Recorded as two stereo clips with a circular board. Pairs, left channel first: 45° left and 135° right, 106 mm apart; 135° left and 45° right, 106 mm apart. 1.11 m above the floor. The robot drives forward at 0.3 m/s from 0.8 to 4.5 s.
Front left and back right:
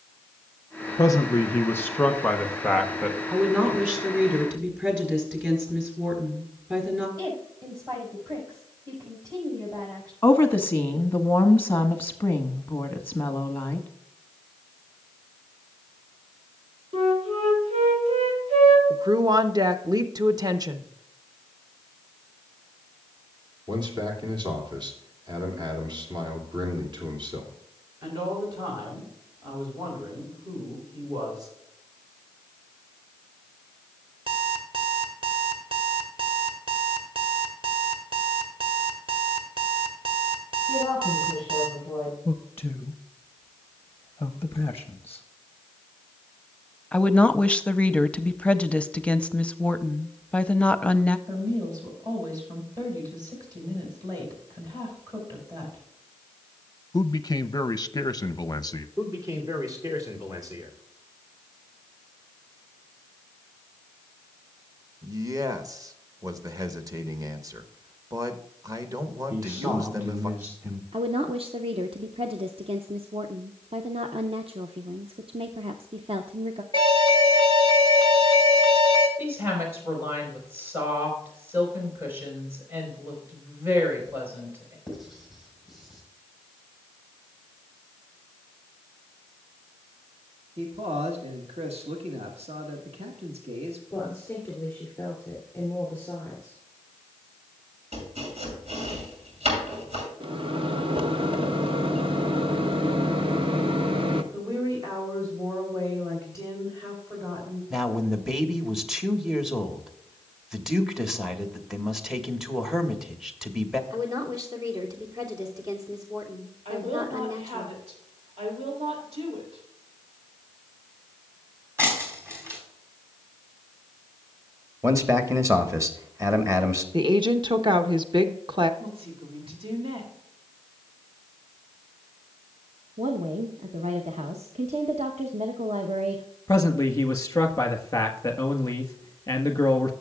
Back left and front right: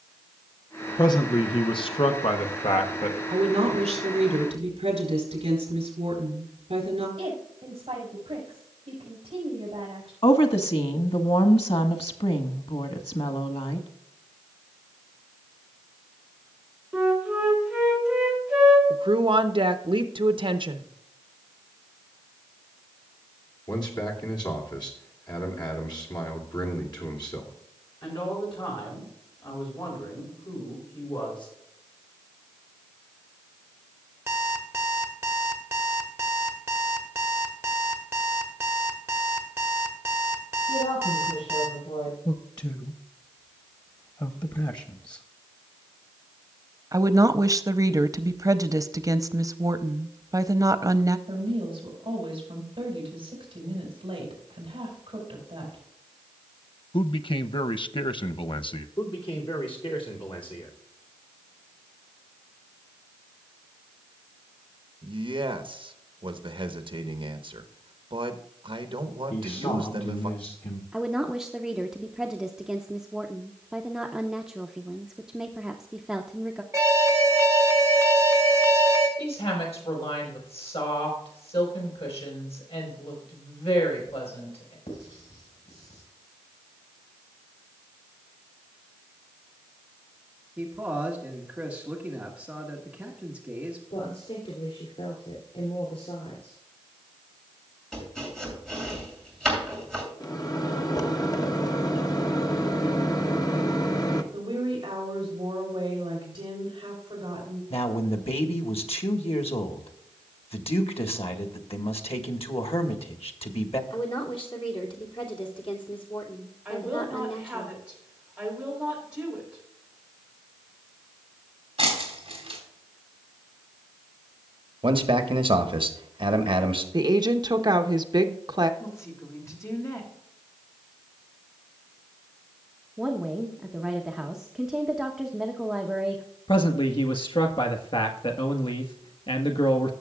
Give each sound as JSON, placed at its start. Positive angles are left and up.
{"t": 1.0, "sound": "a man speaking", "azimuth_deg": 95, "distance_m": 0.8}
{"t": 3.3, "sound": "a woman speaking", "azimuth_deg": -60, "distance_m": 4.5}
{"t": 7.2, "sound": "a woman speaking", "azimuth_deg": -80, "distance_m": 5.5}
{"t": 10.2, "sound": "a woman speaking", "azimuth_deg": 115, "distance_m": 1.4}
{"t": 16.9, "sound": "a flute", "azimuth_deg": -130, "distance_m": 2.5}
{"t": 18.9, "sound": "a woman speaking", "azimuth_deg": -80, "distance_m": 0.8}
{"t": 23.7, "sound": "a man speaking", "azimuth_deg": 180, "distance_m": 2.5}
{"t": 28.0, "sound": "a man speaking", "azimuth_deg": 175, "distance_m": 4.5}
{"t": 34.3, "sound": "an alarm clock", "azimuth_deg": -110, "distance_m": 1.4}
{"t": 40.7, "sound": "a woman speaking", "azimuth_deg": 135, "distance_m": 4.5}
{"t": 42.2, "sound": "a man speaking", "azimuth_deg": 110, "distance_m": 0.7}
{"t": 46.9, "sound": "a woman speaking", "azimuth_deg": -25, "distance_m": 0.6}
{"t": 51.3, "sound": "a woman speaking", "azimuth_deg": -85, "distance_m": 5.0}
{"t": 56.9, "sound": "a man speaking", "azimuth_deg": 100, "distance_m": 0.6}
{"t": 59.0, "sound": "a man speaking", "azimuth_deg": 170, "distance_m": 3.0}
{"t": 65.0, "sound": "a man speaking", "azimuth_deg": -80, "distance_m": 1.1}
{"t": 69.3, "sound": "a man speaking", "azimuth_deg": 155, "distance_m": 1.2}
{"t": 70.9, "sound": "a woman speaking", "azimuth_deg": -130, "distance_m": 0.7}
{"t": 76.7, "sound": "an alarm", "azimuth_deg": -105, "distance_m": 2.5}
{"t": 79.2, "sound": "a woman speaking", "azimuth_deg": 160, "distance_m": 4.5}
{"t": 84.9, "sound": "writing", "azimuth_deg": 135, "distance_m": 4.5}
{"t": 90.6, "sound": "a man speaking", "azimuth_deg": -120, "distance_m": 1.5}
{"t": 93.9, "sound": "a woman speaking", "azimuth_deg": 115, "distance_m": 3.0}
{"t": 97.9, "sound": "chopping", "azimuth_deg": -140, "distance_m": 6.0}
{"t": 100.2, "sound": "a microwave", "azimuth_deg": -170, "distance_m": 0.9}
{"t": 104.3, "sound": "a woman speaking", "azimuth_deg": -90, "distance_m": 3.5}
{"t": 107.7, "sound": "a man speaking", "azimuth_deg": 140, "distance_m": 1.4}
{"t": 113.9, "sound": "a woman speaking", "azimuth_deg": 175, "distance_m": 3.0}
{"t": 116.7, "sound": "a woman speaking", "azimuth_deg": -125, "distance_m": 4.0}
{"t": 121.8, "sound": "breaking glass", "azimuth_deg": -70, "distance_m": 3.0}
{"t": 124.8, "sound": "a man speaking", "azimuth_deg": -75, "distance_m": 1.3}
{"t": 126.9, "sound": "a woman speaking", "azimuth_deg": -90, "distance_m": 0.9}
{"t": 128.8, "sound": "a woman speaking", "azimuth_deg": -165, "distance_m": 2.5}
{"t": 133.0, "sound": "a woman speaking", "azimuth_deg": -130, "distance_m": 0.9}
{"t": 136.5, "sound": "a man speaking", "azimuth_deg": 105, "distance_m": 1.4}